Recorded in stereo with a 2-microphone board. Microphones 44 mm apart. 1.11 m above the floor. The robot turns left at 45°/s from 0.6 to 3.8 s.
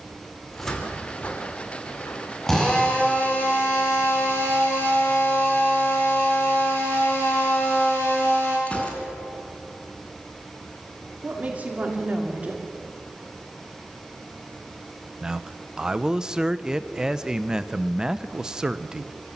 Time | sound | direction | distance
0.4 | a cupboard door | 5° left (ahead or behind) | 3 m
2.5 | a drill | 175° left | 6 m
8.7 | a gunshot | 30° left (ahead or behind) | 3 m
11.2 | a woman speaking | 35° right (ahead or behind) | 3.5 m
15.2 | a man speaking | 20° right (ahead or behind) | 0.7 m